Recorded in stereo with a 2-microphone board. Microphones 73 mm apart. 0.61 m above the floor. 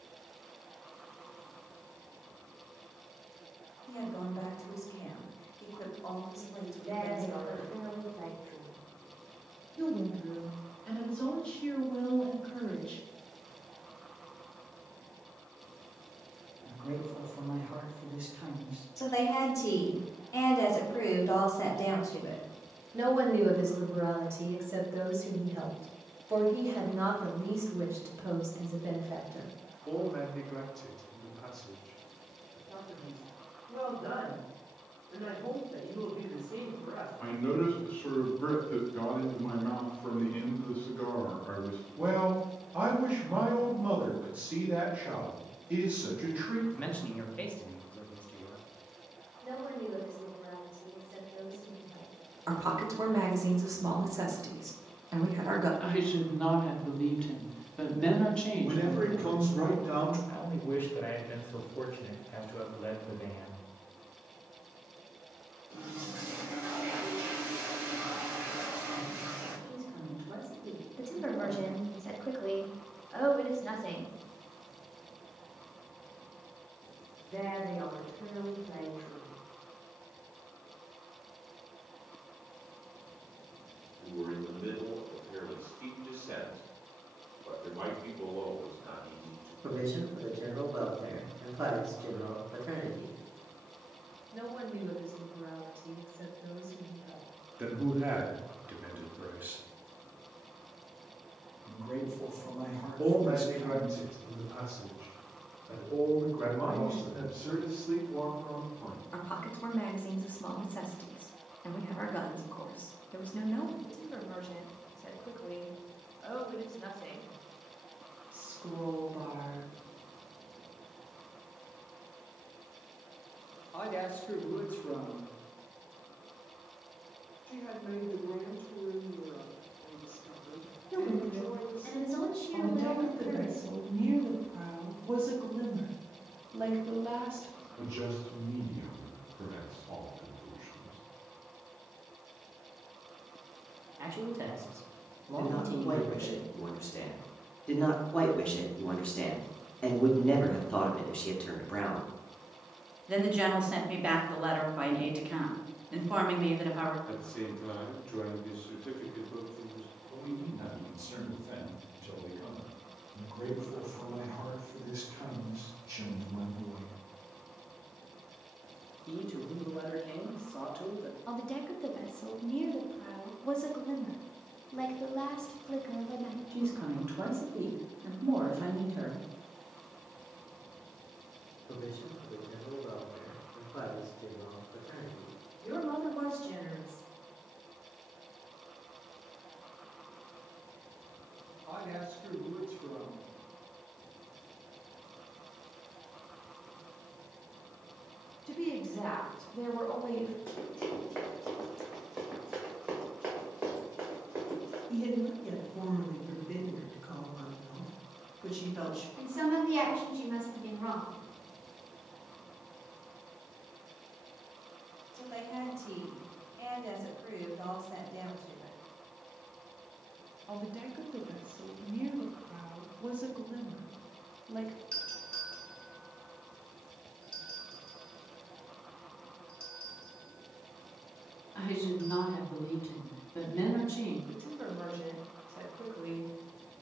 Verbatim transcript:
He had gone back to his camp, equipped all his plates with That immense is ardor. definitely quite true. He'll win through, and of his own sheer will and courage. I'm grateful from my heart for this kindness. So they had tea, and as it proved, all sat down to it. No one knew of his liberality except those whom he helped, for he had not the least wish to pose as a benefactor. Four men neglected in the passage. Alcatraz, well done. And I hope that you will do the same for us. I noticed the sort of grit that got into my mouth from the end of the cigar. I was... Well, I wish my old mother could see that shop. It is such a treat. Mentioning your face to me, Mister York. No one knew of his liberality except those whom he helped. Our pockets were magazines of small necessities, and we had our gut. I should not have believed him, but men are changed. Whenever it comes right down to... I only wish that I had been so fortunate as to have led the band. She's coming to us. The timber merchant said quickly, "Oh, it is nothing." There they are, eternally playing true. We were in the middle of a fairly steep descent. What there might be below was not easy to... Provision for the general welfare implies general fraternity. No one knew of his liberality except those whom he helped. Then who had? Demanded Bryce. I'm grateful from my heart. All men neglected in the passage, and all regret lost an absurd sleepwalker on the point. Our pockets were magazines of small necessities, and we had our guns, of course. There was no knowing. The timber merchant said quickly, "Oh, it is nothing." Scroll bar. I'd ask her who it's from. She had made the grand tour in Europe, they discovered. No one knew, and of his own sheer will and courage. Near the prow was a glimmer, like the last... A just medium prevents all conclusions. Actual tests. Did not quite wish it, you understand. Did not quite wish it, you understand. And would never have thought of it if she had turned brown. Then the general sent me back the letter by an aide-de-camp, informing me that if I were... At the same time, trying this certificate book from his... Well, we need not be concerned with them until they come. I'm grateful from my heart for this kindness, Jones, my boy. He to whom the letter came saw to it that... On the deck of the vessel, near the prow, was a glimmer, like the last flicker of a night. She's coming twice a week, and more if I need her. Provision for the general welfare implies general fraternity. Your mother was generous. I'd ask her who it's from. To be exact, there were only... He had not yet formally forbidden her to call upon him, but she felt sure. In some of the actions you must have been wrong. So they had tea, and as it proved, all sat down to it. On the deck of the vessel, near the prow, was a glimmer, like... I should not have believed him, but men are changed. The timber merchant said quickly,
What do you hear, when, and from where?
3.9 s a woman speaking: 45° left (ahead or behind), 0.8 m
6.8 s a woman speaking: 30° right (ahead or behind), 1.8 m
9.8 s a woman speaking: 15° left (ahead or behind), 1.2 m
16.6 s a man speaking: 20° right (ahead or behind), 0.8 m
19.0 s a woman speaking: 45° left (ahead or behind), 0.9 m
22.9 s a woman speaking: 40° right (ahead or behind), 0.9 m
29.9 s a man speaking: 5° left (ahead or behind), 0.8 m
32.7 s a man speaking: 55° right (ahead or behind), 1.3 m
37.2 s a man speaking: 20° left (ahead or behind), 0.9 m
42.0 s a man speaking: 20° right (ahead or behind), 0.9 m
46.7 s a man speaking: 20° left (ahead or behind), 0.5 m
49.4 s a woman speaking: 40° right (ahead or behind), 1.2 m
52.5 s a woman speaking: 50° right (ahead or behind), 0.8 m
55.8 s a woman speaking: 10° left (ahead or behind), 0.8 m
58.6 s a man speaking: 30° right (ahead or behind), 1.2 m
60.3 s a man speaking: 30° left (ahead or behind), 0.8 m
65.7 s a toilet flushing: 30° right (ahead or behind), 1.7 m
69.7 s a woman speaking: 60° right (ahead or behind), 1.8 m
71.0 s a woman speaking: 5° left (ahead or behind), 0.7 m
77.3 s a woman speaking: centre (ahead or behind), 1.2 m
84.0 s a man speaking: 35° right (ahead or behind), 2.0 m
89.6 s a man speaking: 50° right (ahead or behind), 0.9 m
94.3 s a woman speaking: 30° right (ahead or behind), 0.7 m
97.6 s a man speaking: 25° right (ahead or behind), 0.8 m
101.7 s a man speaking: centre (ahead or behind), 1.5 m
103.0 s a man speaking: 45° right (ahead or behind), 0.9 m
106.5 s a man speaking: 15° right (ahead or behind), 1.3 m
109.1 s a woman speaking: 20° left (ahead or behind), 0.6 m
113.8 s a woman speaking: 5° left (ahead or behind), 0.7 m
118.3 s a woman speaking: 25° right (ahead or behind), 0.7 m
123.7 s a woman speaking: 25° left (ahead or behind), 0.7 m
127.5 s a woman speaking: 25° left (ahead or behind), 0.9 m
130.9 s a woman speaking: 10° left (ahead or behind), 1.8 m
132.5 s a woman speaking: 30° right (ahead or behind), 0.7 m
137.8 s a man speaking: 55° right (ahead or behind), 0.9 m
144.0 s a man speaking: 40° right (ahead or behind), 0.7 m
145.4 s a man speaking: 45° left (ahead or behind), 1.1 m
147.7 s a man speaking: 15° left (ahead or behind), 0.8 m
153.1 s a woman speaking: 15° right (ahead or behind), 0.7 m
157.1 s a man speaking: 10° left (ahead or behind), 0.8 m
160.1 s a man speaking: 55° right (ahead or behind), 1.4 m
163.1 s a man speaking: 45° right (ahead or behind), 1.4 m
169.1 s a man speaking: 15° left (ahead or behind), 0.6 m
171.3 s a woman speaking: 10° left (ahead or behind), 0.6 m
176.5 s a woman speaking: 35° right (ahead or behind), 0.8 m
181.7 s a man speaking: 40° left (ahead or behind), 0.7 m
185.6 s a woman speaking: 10° left (ahead or behind), 1.5 m
191.7 s a woman speaking: 30° right (ahead or behind), 0.8 m
198.5 s a woman speaking: 10° left (ahead or behind), 0.6 m
200.5 s running footsteps: 20° left (ahead or behind), 1.8 m; by 204.8 s 40° right (ahead or behind), 2.5 m
204.9 s a woman speaking: 5° right (ahead or behind), 1.2 m
209.2 s a woman speaking: 30° right (ahead or behind), 2.0 m
215.1 s a woman speaking: 40° right (ahead or behind), 1.1 m
220.5 s a woman speaking: 20° right (ahead or behind), 0.6 m
224.9 s a doorbell: 15° left (ahead or behind), 1.2 m
231.6 s a woman speaking: 35° left (ahead or behind), 1.1 m
234.3 s a woman speaking: 30° right (ahead or behind), 0.9 m